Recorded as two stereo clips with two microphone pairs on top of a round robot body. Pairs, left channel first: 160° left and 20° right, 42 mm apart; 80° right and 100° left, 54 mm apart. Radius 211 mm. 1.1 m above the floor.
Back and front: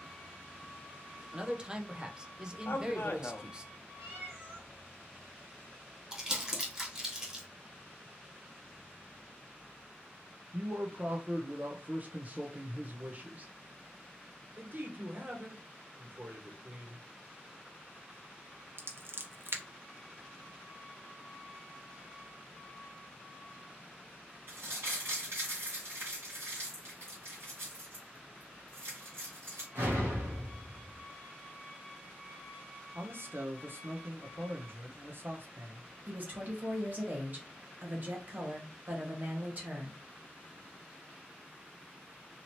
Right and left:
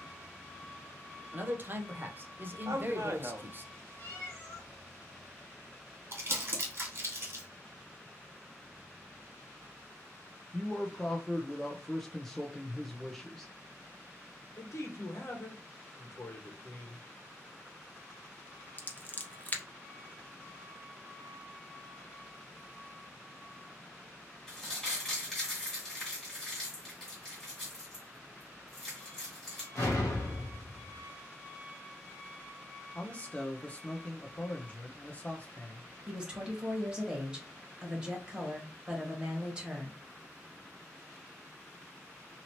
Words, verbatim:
Another time, perhaps, is invariable excuse. You are proffered without first consulting his wishes. Indeed, you haven't, retorted the queen. On the stove was smoking a porringer in a saucepan. He was twenty-four years of age, of a jet color, but of a manly turn.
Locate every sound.
1.3 s a man speaking: 45° left, 0.8 m
2.6 s a man speaking: 130° left, 0.8 m
4.0 s a cat meowing: 20° right, 2.0 m
6.1 s crumpling: 55° left, 1.7 m
10.5 s a man speaking: 10° right, 0.8 m
14.6 s a man speaking: 60° right, 1.2 m
18.8 s scissors: 30° right, 1.0 m
24.5 s crumpling: 5° left, 1.7 m
29.8 s an explosion: 40° right, 0.6 m
33.0 s a man speaking: 25° right, 0.7 m
36.1 s a woman speaking: 25° left, 1.5 m